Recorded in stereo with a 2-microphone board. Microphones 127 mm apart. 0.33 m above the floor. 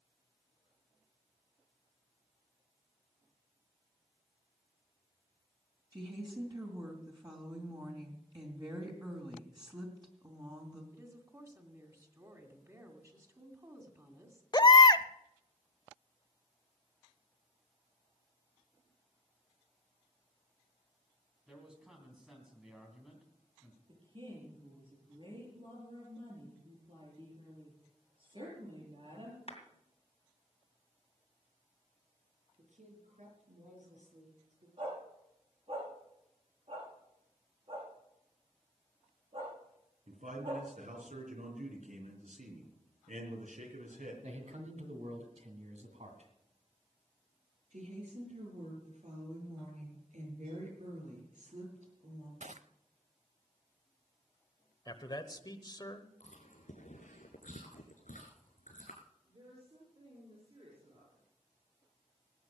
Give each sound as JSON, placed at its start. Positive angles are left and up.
{"t": 5.9, "sound": "a woman speaking", "side_deg": -35, "distance_m": 2.5}
{"t": 10.9, "sound": "a woman speaking", "side_deg": -25, "distance_m": 2.0}
{"t": 14.5, "sound": "a baby crying", "side_deg": 35, "distance_m": 0.5}
{"t": 21.5, "sound": "a man speaking", "side_deg": -5, "distance_m": 3.0}
{"t": 23.9, "sound": "a woman speaking", "side_deg": -45, "distance_m": 6.0}
{"t": 29.5, "sound": "a clap", "side_deg": 55, "distance_m": 2.0}
{"t": 32.6, "sound": "a woman speaking", "side_deg": -70, "distance_m": 5.0}
{"t": 34.8, "sound": "a dog barking", "side_deg": -50, "distance_m": 6.5}
{"t": 40.1, "sound": "a man speaking", "side_deg": -70, "distance_m": 3.5}
{"t": 44.2, "sound": "a man speaking", "side_deg": -65, "distance_m": 2.5}
{"t": 47.7, "sound": "a woman speaking", "side_deg": -70, "distance_m": 6.5}
{"t": 52.4, "sound": "crushing", "side_deg": -70, "distance_m": 0.6}
{"t": 54.9, "sound": "a man speaking", "side_deg": 30, "distance_m": 1.1}
{"t": 56.2, "sound": "chewing", "side_deg": 80, "distance_m": 4.0}
{"t": 59.2, "sound": "a woman speaking", "side_deg": -50, "distance_m": 5.0}